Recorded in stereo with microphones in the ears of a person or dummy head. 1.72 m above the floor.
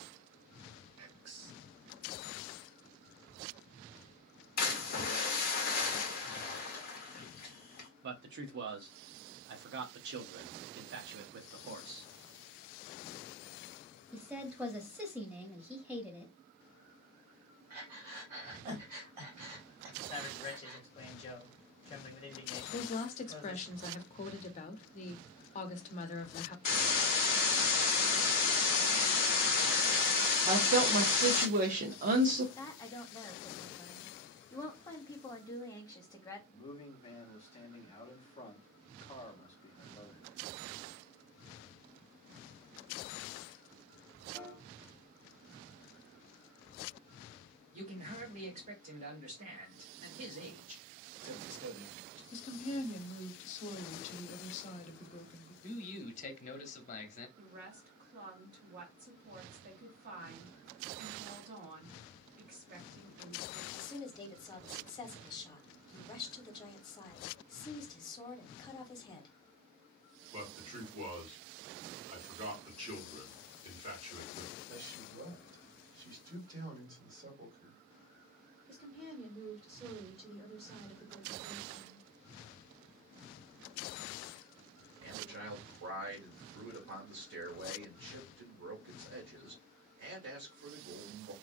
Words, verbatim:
But the truth was, I forgot the children, infatuate with the horse. He said 'twas a sissy name and he hated it. Savage wretches, exclaimed Joe, trembling with indignation. Those last expressions I have quoted about, the august mother of the house. I felt my situation unsupported. That I don't know, you won't find people unduly anxious to grab. The moving van was standing out in front. The car must be her motor. You can hardly expect him to understand. At his age, so custodian. His companion moved slowly to the other side of the broken. Do you take notice of my example? The rest clung to what supports they could find and held on, expecting instant. As soon as David saw the success of his shot, he rushed to the giant's side, seized his sword, and cut off his head. But the truth was, I forgot the children, infatuate with her. As she wept, she stooped down into the sepulchre. His companion moved slowly to the other side of the broken gravestone. And the child cried and threw it upon the stairway and chipped and broke its edges, and asked for the golden bowl.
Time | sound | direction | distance
1.0 | whispering | 80° right | 0.6 m
4.6 | a splash | 60° left (ahead or behind) | 0.8 m
8.0 | a man speaking | 50° right (ahead or behind) | 0.7 m
14.1 | a woman speaking | 10° right (ahead or behind) | 0.7 m
17.7 | breathing | 25° right (ahead or behind) | 2 m
20.0 | a man speaking | 40° left (ahead or behind) | 1.2 m
22.7 | a woman speaking | 35° left (ahead or behind) | 0.7 m
26.6 | a hiss | 60° left (ahead or behind) | 0.9 m
30.5 | a woman speaking | 35° right (ahead or behind) | 0.7 m
32.6 | a woman speaking | 30° left (ahead or behind) | 0.8 m
36.5 | a man speaking | 40° left (ahead or behind) | 1.0 m
44.3 | a piano | 20° left (ahead or behind) | 1.2 m
47.7 | a man speaking | 25° right (ahead or behind) | 1.1 m
52.3 | a woman speaking | 35° left (ahead or behind) | 0.8 m
55.6 | a man speaking | 30° left (ahead or behind) | 0.8 m
57.4 | a woman speaking | 45° right (ahead or behind) | 1.5 m
63.7 | a woman speaking | 15° left (ahead or behind) | 1.0 m
70.3 | a man speaking | 20° right (ahead or behind) | 2 m
74.7 | a man speaking | 30° right (ahead or behind) | 2 m
78.7 | a woman speaking | 10° right (ahead or behind) | 1.3 m
85.0 | a man speaking | 60° right (ahead or behind) | 1.7 m